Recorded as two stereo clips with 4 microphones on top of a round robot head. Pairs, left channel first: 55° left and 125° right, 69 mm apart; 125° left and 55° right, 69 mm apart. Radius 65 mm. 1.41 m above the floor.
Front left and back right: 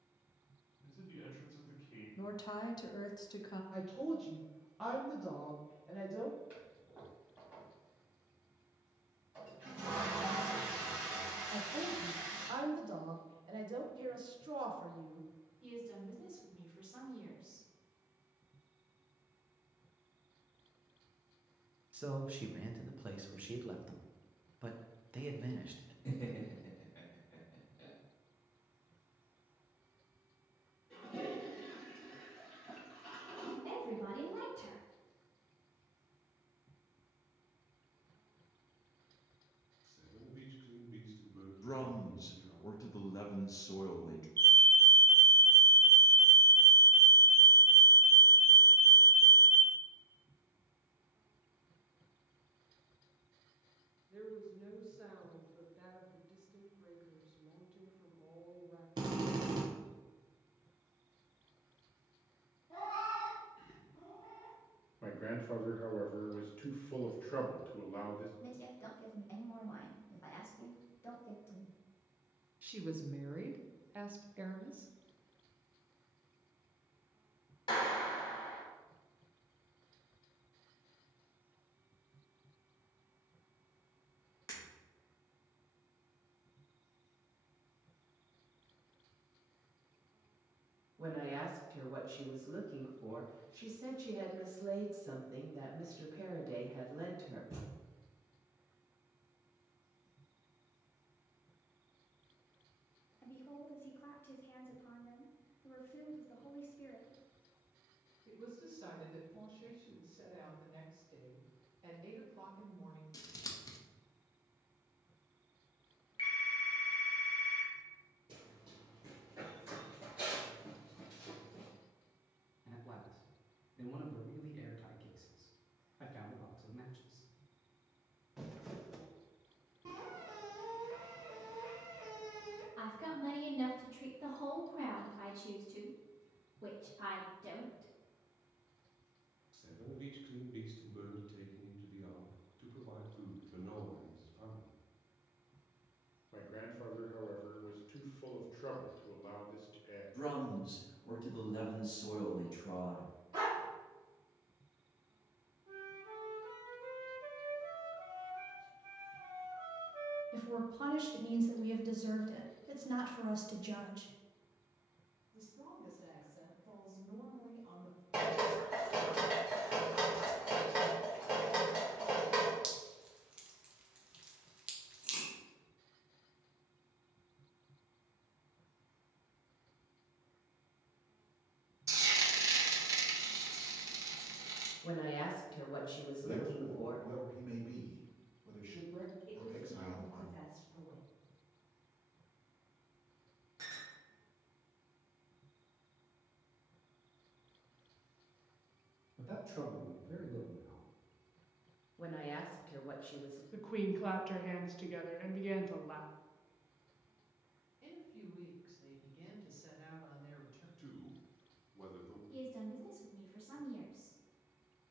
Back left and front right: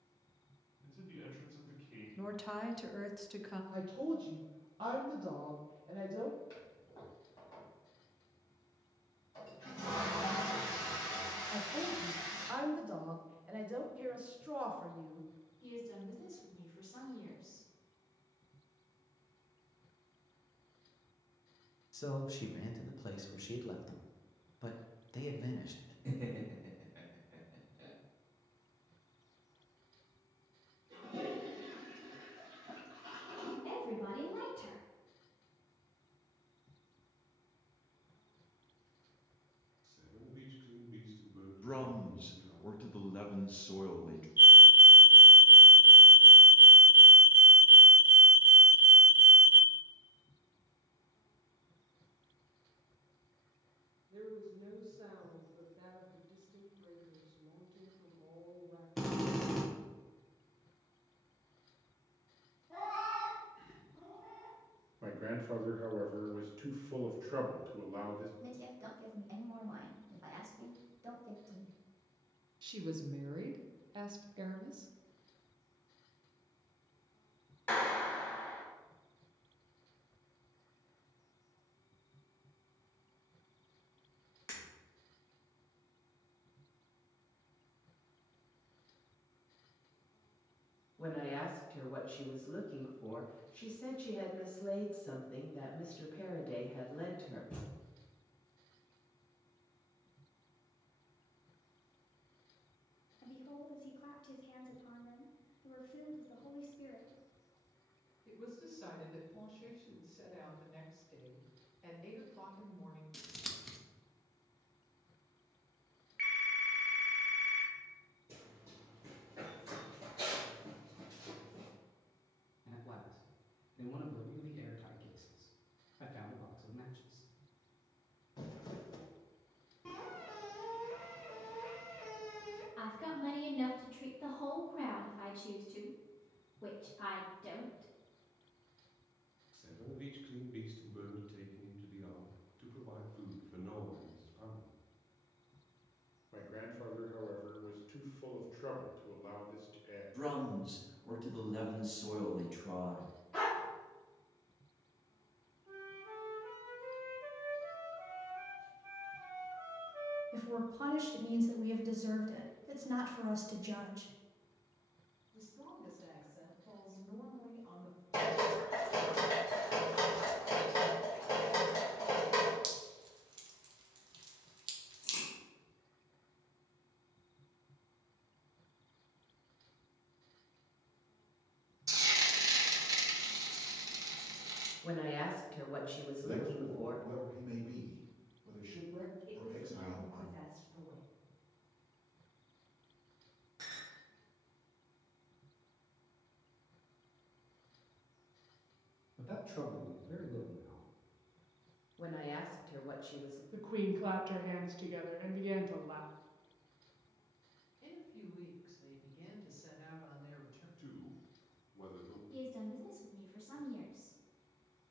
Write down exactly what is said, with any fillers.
Is it the entrance of the cave? Nor tied to earth's to come. I told you, I'm the dog, and I don't... I told you, I'm the dog, and I don't care a straw for you. He has done business with me for some years. So she ran to the place where she had left them, but they had vanished. Everybody liked her. Seven beach clean beasts to bird. Drums, or to the leavened soil lake. There was no sound but that of the distant breakers mounting from all rapids. My grandfather, however, was too full of trouble to allow his... Mitya, don't give him any more wine. If I ask you, don't give it to me. She was married? Asked Aramis. When I asked her what she was looking for, she said she had mislaid something that Mister Paraday had lent her. And behold, as he clapped his hands upon them, they were filled with the Holy Spirit. It was decided that Planchet should set out the next day at eight o'clock in the morning. And at last, in one of the really airtight cases, I found a box of matches. I've got money enough to treat the whole crowd if I choose to, which I don't. Seven of each clean beast and bird were taken into the ark to provide food for Noah and his family. My grandfather, however, was too full of trouble to allow this to pass. Drums, or to the leavened soil they trod. If we're punished, it means that we have deserved it. It's not for us to judge. The strongest accent falls normally on the... When I asked her what she was looking Therefore, for... whoever he may be, whether shipwrecked or exiled, I possessed the way. But that troubled me very little now. When I asked her what she was... The queen clapped her hands together and began to laugh. In a few weeks, they began to set out on their return. To whether the... He has done business with me for some years.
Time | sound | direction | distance
0.8 | a man speaking | 5° left | 2 m
2.2 | a woman speaking | 35° left | 0.6 m
3.7 | a woman speaking | 40° right | 0.9 m
6.5 | a toilet flushing | 165° left | 1.8 m
11.5 | a woman speaking | 125° right | 0.7 m
15.6 | a woman speaking | 160° left | 1.5 m
21.9 | a man speaking | 165° left | 0.6 m
26.1 | laughter | straight ahead | 1.9 m
30.9 | a toilet flushing | 25° right | 1.2 m
33.6 | a woman speaking | 175° right | 1.4 m
39.8 | a man speaking | 80° right | 1.1 m
41.6 | a man speaking | 60° left | 0.6 m
44.4 | a fire alarm | 110° right | 1.7 m
54.1 | a woman speaking | 50° right | 1.1 m
59.0 | a drill | 145° right | 0.7 m
62.7 | a cat meowing | 40° left | 1.0 m
65.0 | a man speaking | 15° right | 1.3 m
68.4 | a woman speaking | 5° right | 1.1 m
72.6 | a woman speaking | 60° right | 0.5 m
77.7 | a clap | 55° left | 1.2 m
84.5 | breaking glass | 80° left | 0.7 m
91.0 | a woman speaking | 165° right | 1.6 m
97.5 | a thud | 165° right | 1.7 m
103.2 | a woman speaking | 115° left | 0.8 m
108.2 | a woman speaking | 145° right | 2 m
113.1 | scissors | 40° left | 0.7 m
116.2 | a phone ringing | 35° left | 0.7 m
118.3 | running footsteps | 110° right | 1.9 m
122.7 | a man speaking | 145° left | 1.7 m
128.4 | crumpling | 150° left | 0.6 m
129.8 | a squeak | 160° right | 0.9 m
132.8 | a woman speaking | 160° right | 1.6 m
139.5 | a man speaking | 125° right | 1.2 m
146.3 | a man speaking | 85° left | 0.8 m
150.1 | a man speaking | 35° left | 1.6 m
153.3 | a dog barking | 150° right | 1.4 m
155.7 | a flute | 110° right | 0.9 m
160.3 | a woman speaking | 95° right | 0.7 m
165.3 | a woman speaking | 130° right | 1.2 m
168.1 | dripping | 160° left | 1.4 m
172.6 | dripping | 50° right | 0.6 m
175.0 | a crack | 160° left | 1.2 m
181.9 | frying | 85° right | 0.9 m
184.8 | a woman speaking | 55° left | 1.1 m
186.2 | a man speaking | 60° right | 1.5 m
189.3 | a woman speaking | 10° right | 1.8 m
193.6 | a clink | 85° right | 0.8 m
199.2 | a man speaking | 170° right | 1.8 m
202.0 | a woman speaking | 120° left | 0.6 m
203.5 | a woman speaking | 30° right | 0.7 m
207.8 | a woman speaking | 175° left | 2 m
210.8 | a man speaking | 140° left | 0.9 m
212.3 | a woman speaking | 170° left | 1.6 m